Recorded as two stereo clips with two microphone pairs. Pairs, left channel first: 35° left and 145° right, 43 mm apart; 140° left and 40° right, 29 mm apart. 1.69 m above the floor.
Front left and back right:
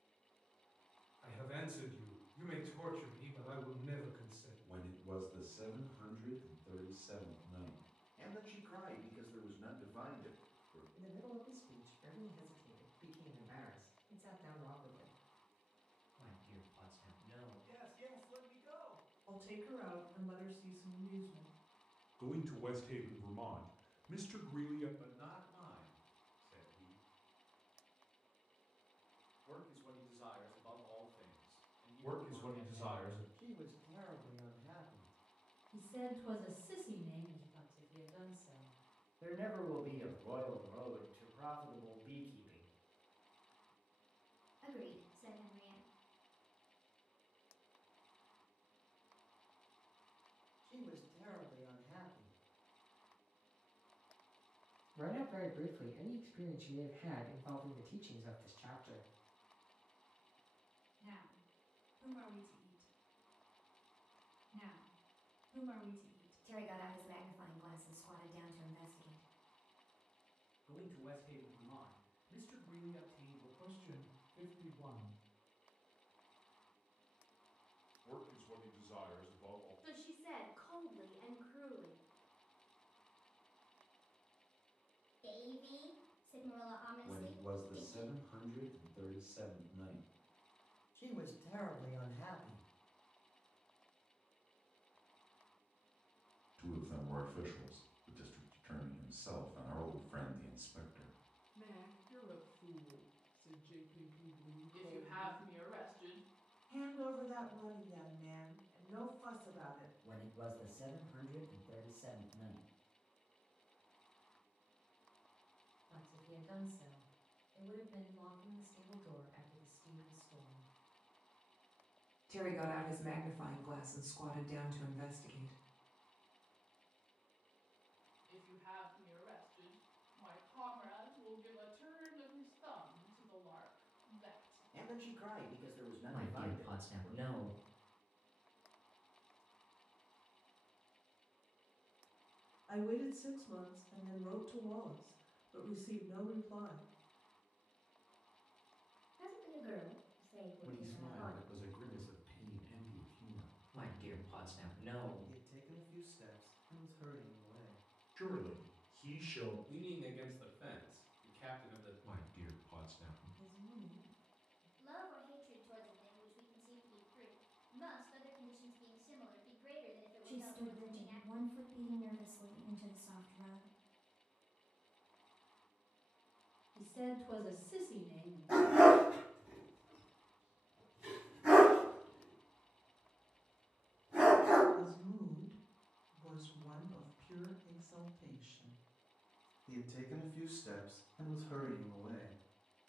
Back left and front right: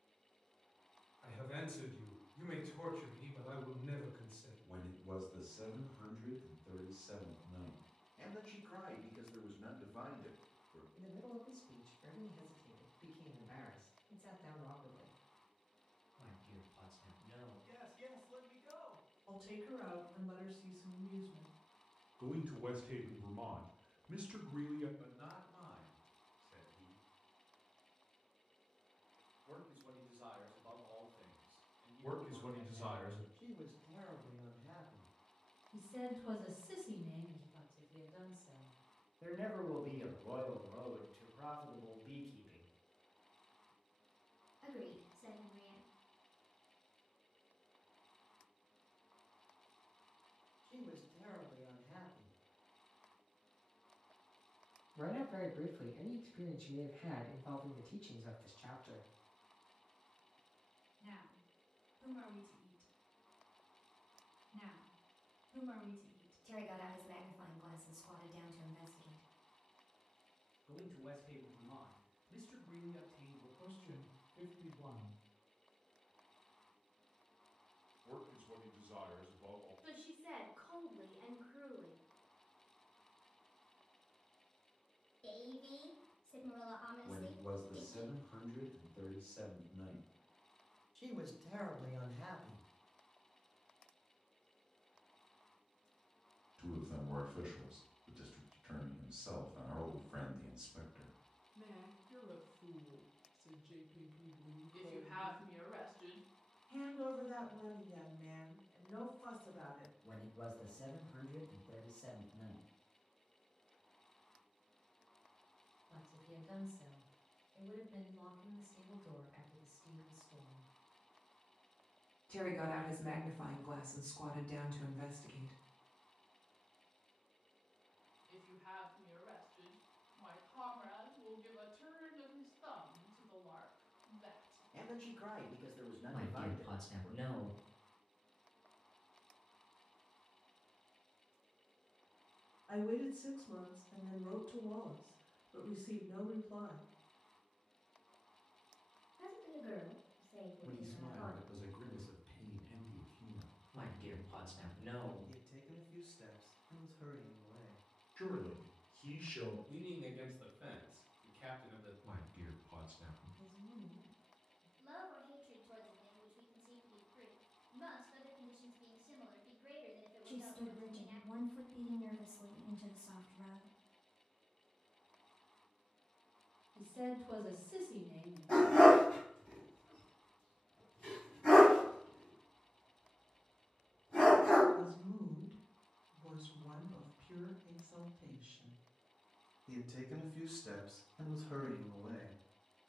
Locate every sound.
1.2 s a man speaking: 155° left, 1.2 m
4.6 s a man speaking: 120° right, 1.3 m
8.2 s a man speaking: 85° left, 1.1 m
10.9 s a man speaking: 160° right, 1.0 m
16.2 s a man speaking: 140° right, 1.3 m
17.6 s a man speaking: 115° right, 1.4 m
19.3 s a woman speaking: 130° right, 1.3 m
22.2 s a man speaking: 50° right, 0.5 m
25.0 s a man speaking: 125° right, 1.3 m
29.5 s a man speaking: 45° right, 0.7 m
32.0 s a man speaking: 170° left, 1.4 m
33.3 s a man speaking: 175° right, 0.7 m
35.7 s a woman speaking: 125° right, 1.5 m
37.5 s a woman speaking: 160° left, 1.3 m
39.2 s a man speaking: 135° right, 0.7 m
44.6 s a woman speaking: 130° right, 1.5 m
50.6 s a man speaking: 110° left, 1.0 m
55.0 s a man speaking: 160° right, 1.1 m
61.0 s a woman speaking: 170° left, 1.3 m
64.5 s a woman speaking: 175° left, 1.2 m
66.4 s a woman speaking: 130° right, 1.4 m
70.7 s a man speaking: 80° left, 0.9 m
73.6 s a man speaking: 155° left, 1.3 m
78.0 s a man speaking: 25° right, 0.6 m
79.8 s a woman speaking: 40° right, 0.6 m
85.2 s a woman speaking: 90° left, 0.9 m
87.0 s a man speaking: 150° left, 1.3 m
91.0 s a man speaking: 55° left, 0.5 m
96.6 s a man speaking: 100° right, 1.0 m
101.5 s a woman speaking: 35° left, 0.6 m
104.7 s a woman speaking: 140° right, 0.6 m
106.7 s a woman speaking: 150° left, 1.2 m
110.0 s a man speaking: 175° right, 1.2 m
115.9 s a woman speaking: 120° right, 1.4 m
122.3 s a woman speaking: 120° left, 0.7 m
128.3 s a woman speaking: 125° right, 1.3 m
134.7 s a man speaking: 160° right, 0.8 m
136.1 s a man speaking: 140° right, 0.8 m
142.7 s a woman speaking: 135° left, 1.0 m
149.2 s a woman speaking: 125° left, 0.9 m
150.6 s a man speaking: 85° left, 0.6 m
153.7 s a man speaking: 105° left, 0.8 m
155.3 s a man speaking: 160° right, 0.9 m
158.2 s a man speaking: 115° left, 0.8 m
159.7 s a man speaking: 75° right, 1.0 m
162.0 s a man speaking: 25° right, 0.8 m
163.4 s a woman speaking: 165° right, 0.7 m
164.8 s a woman speaking: 55° right, 0.5 m
170.2 s a woman speaking: 165° right, 0.8 m
176.8 s a woman speaking: 50° right, 0.7 m
178.5 s a dog barking: 165° left, 1.9 m
184.8 s a woman speaking: 75° right, 0.8 m
189.7 s a man speaking: 65° left, 0.6 m